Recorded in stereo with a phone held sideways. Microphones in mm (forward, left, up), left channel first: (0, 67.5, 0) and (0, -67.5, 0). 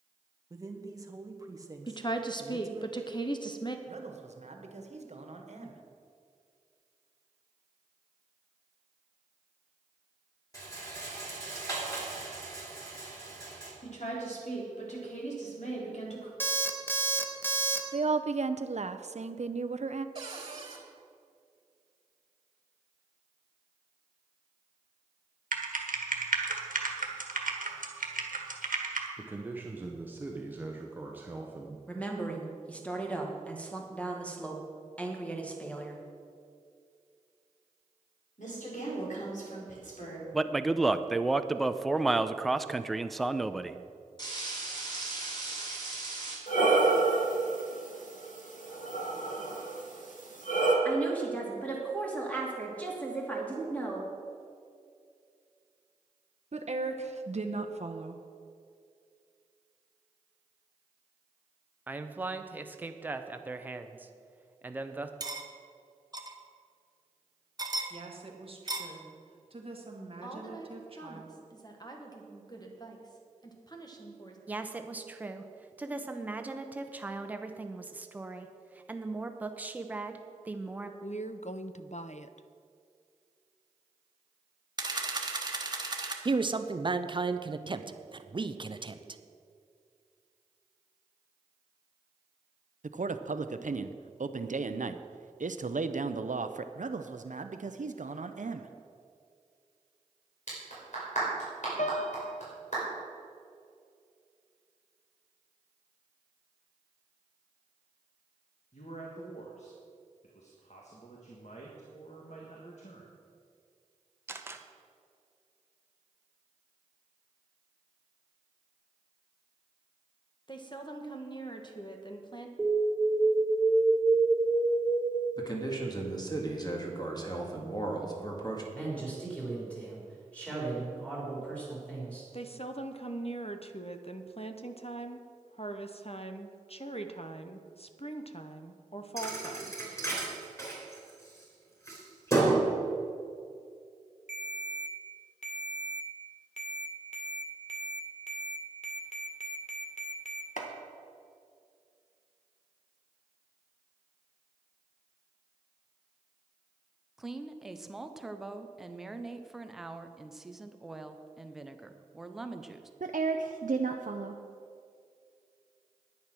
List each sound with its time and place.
0.5 s a woman speaking: 25° right (ahead or behind), 1.4 m
1.9 s a woman speaking: 35° left (ahead or behind), 0.9 m
3.9 s a man speaking: 55° right (ahead or behind), 1.4 m
10.5 s a rattle: 25° left (ahead or behind), 3.5 m
13.8 s a woman speaking: 60° left (ahead or behind), 3.5 m
16.4 s an alarm clock: 15° left (ahead or behind), 0.9 m
17.9 s a woman speaking: 55° right (ahead or behind), 0.6 m
20.1 s a cupboard door: 40° right (ahead or behind), 3 m
25.5 s typing on a keyboard: 80° right, 1.5 m
29.2 s a man speaking: 15° right (ahead or behind), 0.9 m
31.9 s a woman speaking: 10° left (ahead or behind), 1.7 m
38.4 s a woman speaking: 70° left (ahead or behind), 4.5 m
40.3 s a man speaking: centre (ahead or behind), 0.5 m
44.2 s frying: 35° left (ahead or behind), 4.5 m
46.5 s breathing: 75° left (ahead or behind), 1.8 m
50.9 s a woman speaking: 10° left (ahead or behind), 2.5 m
56.5 s a woman speaking: 55° right (ahead or behind), 0.8 m
61.9 s a man speaking: 15° right (ahead or behind), 0.8 m
65.2 s cutlery clinking: 30° right (ahead or behind), 1.0 m
67.9 s a woman speaking: 45° right (ahead or behind), 1.7 m
70.2 s a woman speaking: 30° left (ahead or behind), 1.8 m
74.5 s a woman speaking: 10° right (ahead or behind), 0.9 m
81.0 s a woman speaking: 60° left (ahead or behind), 0.5 m
84.8 s a camera shutter: 30° right (ahead or behind), 1.2 m
86.2 s a man speaking: 35° right (ahead or behind), 0.6 m
92.8 s a man speaking: 70° right (ahead or behind), 0.7 m
96.8 s a man speaking: 65° right (ahead or behind), 0.6 m
100.5 s a clap: 60° left (ahead or behind), 5 m
101.8 s a piano: 65° left (ahead or behind), 0.7 m
108.7 s a man speaking: 55° left (ahead or behind), 1.6 m
114.3 s a camera shutter: 15° right (ahead or behind), 0.8 m
120.5 s a woman speaking: 35° left (ahead or behind), 1.3 m
122.6 s an alarm: 10° right (ahead or behind), 2 m
125.4 s a man speaking: 30° left (ahead or behind), 2.0 m
128.7 s a man speaking: 10° left (ahead or behind), 4.5 m
132.3 s a woman speaking: 50° left (ahead or behind), 0.8 m
139.2 s a thud: 25° left (ahead or behind), 4 m
144.3 s a ringtone: 60° left (ahead or behind), 1.8 m
150.6 s chopping: 70° left (ahead or behind), 1.5 m
157.2 s a woman speaking: centre (ahead or behind), 0.7 m
163.0 s a woman speaking: 70° right (ahead or behind), 0.7 m